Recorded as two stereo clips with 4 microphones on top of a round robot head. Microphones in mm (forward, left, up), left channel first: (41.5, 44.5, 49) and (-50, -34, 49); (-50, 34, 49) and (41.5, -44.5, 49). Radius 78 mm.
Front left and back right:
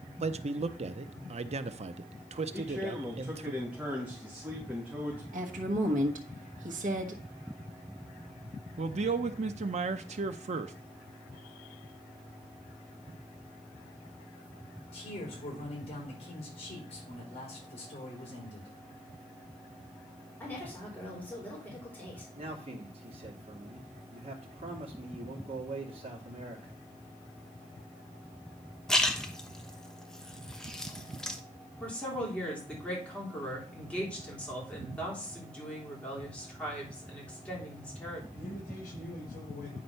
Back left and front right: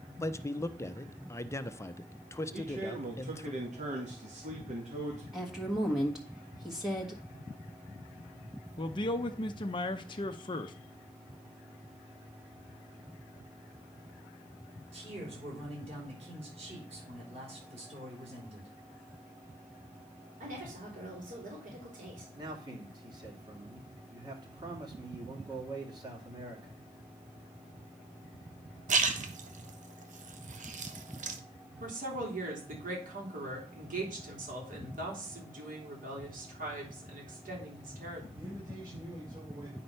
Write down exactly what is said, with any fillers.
Ledgeby looked at it, identified it, twisted Each it up, and took it in turns to sleep in Toad's. After a moment, he said, "We'll deal with Mister Myers' tear first." Tears were running down the king's cheeks when at last the story was ended. I never saw a girl with so little critical taste. "Now, Phoenix," he said firmly, "you have to promise me you won't go away to South America." For several years, the great conqueror engaged himself in thus subduing rebellious tribes and extending his territory. The invitation unit is on the way to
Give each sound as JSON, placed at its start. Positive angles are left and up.
{"t": 0.2, "sound": "a man speaking", "azimuth_deg": -155, "distance_m": 0.7}
{"t": 2.5, "sound": "a man speaking", "azimuth_deg": -60, "distance_m": 2.0}
{"t": 5.3, "sound": "a woman speaking", "azimuth_deg": -130, "distance_m": 1.3}
{"t": 8.8, "sound": "a man speaking", "azimuth_deg": -170, "distance_m": 0.6}
{"t": 14.9, "sound": "a man speaking", "azimuth_deg": 0, "distance_m": 4.0}
{"t": 20.4, "sound": "a woman speaking", "azimuth_deg": -35, "distance_m": 3.5}
{"t": 22.4, "sound": "a man speaking", "azimuth_deg": -100, "distance_m": 2.0}
{"t": 28.9, "sound": "a splash", "azimuth_deg": -45, "distance_m": 1.1}
{"t": 31.8, "sound": "a woman speaking", "azimuth_deg": -40, "distance_m": 3.5}
{"t": 38.3, "sound": "a man speaking", "azimuth_deg": 20, "distance_m": 5.0}